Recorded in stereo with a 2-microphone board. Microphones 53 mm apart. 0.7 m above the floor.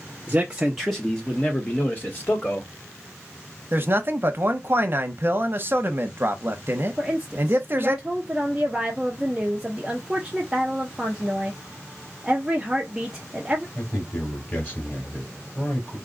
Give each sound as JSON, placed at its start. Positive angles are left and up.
{"t": 0.3, "sound": "a man speaking", "side_deg": -30, "distance_m": 0.7}
{"t": 3.7, "sound": "a man speaking", "side_deg": -40, "distance_m": 0.8}
{"t": 7.0, "sound": "a woman speaking", "side_deg": -15, "distance_m": 0.7}
{"t": 13.8, "sound": "a man speaking", "side_deg": 50, "distance_m": 2.5}